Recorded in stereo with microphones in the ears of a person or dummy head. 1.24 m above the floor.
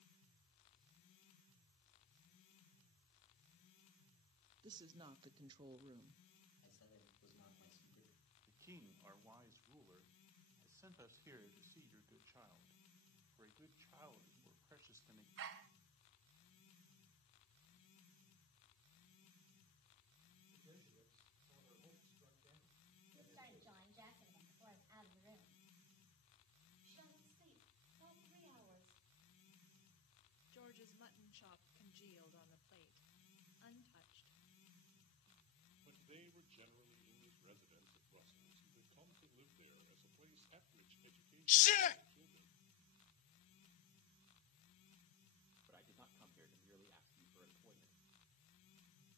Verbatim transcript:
This is not the control room. I said it was not my secret. The king, our wise ruler, has sent us here to see your good child. For a good child is more precious than a... The Jesuits saw their hopes struck down. We decided John Jackson again before I was out of the room. Shut up, sleep. All three hours. George's mutton chop congealed on the plate, untouched. When they were generally in his residence at Brussels, he had come to live there as a place at which education Shit! for children. But I did not come here to merely ask you for employment.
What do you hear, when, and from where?
4.6 s a woman speaking: 20° right (ahead or behind), 0.7 m
6.6 s a man speaking: 70° left (ahead or behind), 9 m
8.5 s a man speaking: 15° right (ahead or behind), 1.6 m
15.4 s a dog barking: 60° right (ahead or behind), 1.5 m
20.5 s a man speaking: 15° right (ahead or behind), 7 m
23.1 s a woman speaking: 15° right (ahead or behind), 7 m
26.8 s a woman speaking: 40° right (ahead or behind), 7 m
30.5 s a woman speaking: 60° left (ahead or behind), 0.9 m
35.9 s a man speaking: 30° right (ahead or behind), 1.4 m
41.5 s a shout: 40° left (ahead or behind), 0.6 m
45.7 s a man speaking: 15° right (ahead or behind), 1.5 m